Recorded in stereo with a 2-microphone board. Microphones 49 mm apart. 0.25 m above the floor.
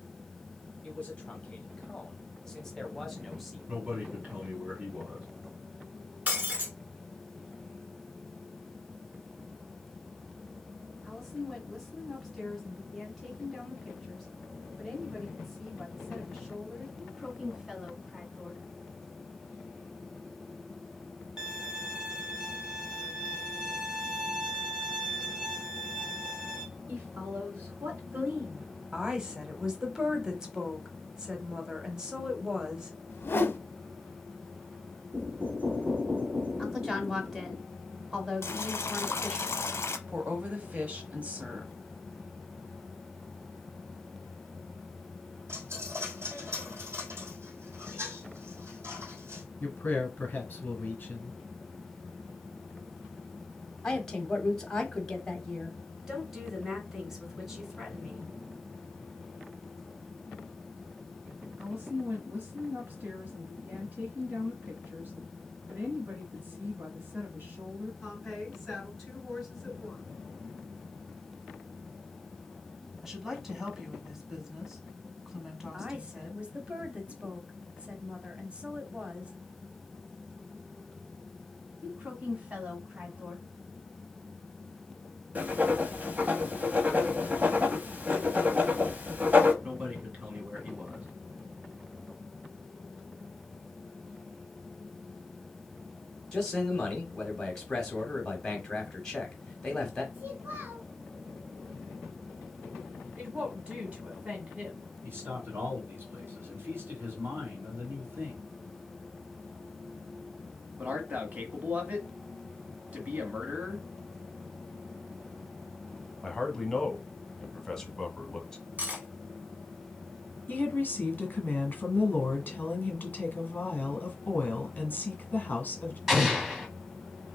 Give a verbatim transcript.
It was a truncated cone, since there was no sequel. Nobody could tell me where he was. Allison went whistling upstairs and began taking down the pictures, but anybody could see by the set of his shoulders. You croaking fellow, cried Thornton. He follows what gleam? I said it was the bird that spoke, said Mother, and so it was. Uncle John walked in, although these weren't fishes. Pour over the fish and serve. Your prayer perhaps will reach him. I obtained what roots I could get that year. Don't do the mad things with which you threaten me. Allison went whistling upstairs and began taking down the pictures, but anybody could see by the set of his shoulder. Pompey saddled two horses at once. I should like to help you in this business, Clement Austin I said it was the bird that spoke, said Mother, and so it was. You croaking fellow, cried Thornton. Nobody could tell me where he was. Just send the money, whether by express order or by bank draft or check. They left that. It won't do to offend him. He stopped at all of these places and feasted his mind on the new thing. But art thou capable of it? To be a murderer? I hardly know. Professor Bumper looked. He had received a command from the Lord telling him to take a vial of oil and seek the house of...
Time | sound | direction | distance
0.8 | a man speaking | 25° left (ahead or behind) | 1.6 m
3.7 | a man speaking | 30° right (ahead or behind) | 1.9 m
6.3 | breaking glass | 40° right (ahead or behind) | 1.6 m
11.0 | a woman speaking | 5° left (ahead or behind) | 1.6 m
17.0 | a woman speaking | 10° right (ahead or behind) | 2 m
21.4 | a violin | 15° right (ahead or behind) | 1.3 m
26.9 | a woman speaking | 50° right (ahead or behind) | 2.5 m
28.9 | a woman speaking | 15° right (ahead or behind) | 1.2 m
33.1 | a whoosh | 50° left (ahead or behind) | 0.7 m
35.1 | knocking | 40° right (ahead or behind) | 1.4 m
36.6 | a woman speaking | 15° right (ahead or behind) | 1.4 m
38.4 | boiling | 65° left (ahead or behind) | 0.7 m
40.1 | a woman speaking | 30° right (ahead or behind) | 1.0 m
45.5 | a dropped coin | 65° right (ahead or behind) | 3 m
49.6 | a man speaking | 35° left (ahead or behind) | 1.6 m
53.8 | a woman speaking | 10° left (ahead or behind) | 1.1 m
56.1 | a woman speaking | 10° right (ahead or behind) | 2.5 m
61.6 | a woman speaking | 30° right (ahead or behind) | 1.6 m
68.0 | a woman speaking | centre (ahead or behind) | 3.5 m
73.0 | a woman speaking | 10° right (ahead or behind) | 1.5 m
75.7 | a woman speaking | 25° right (ahead or behind) | 1.2 m
81.8 | a woman speaking | 30° right (ahead or behind) | 1.9 m
85.3 | writing | 35° right (ahead or behind) | 1.1 m
89.6 | a man speaking | 30° right (ahead or behind) | 2.5 m
96.3 | a man speaking | 10° left (ahead or behind) | 1.2 m
100.1 | a child speaking | 40° right (ahead or behind) | 1.4 m
103.2 | a woman speaking | 30° right (ahead or behind) | 2 m
105.0 | a man speaking | 55° right (ahead or behind) | 2.5 m
110.8 | a man speaking | 35° right (ahead or behind) | 1.6 m
116.2 | a man speaking | 10° left (ahead or behind) | 1.2 m
118.8 | cutlery clinking | 35° right (ahead or behind) | 1.2 m
120.5 | a woman speaking | 35° left (ahead or behind) | 1.6 m
126.1 | an explosion | 10° right (ahead or behind) | 1.7 m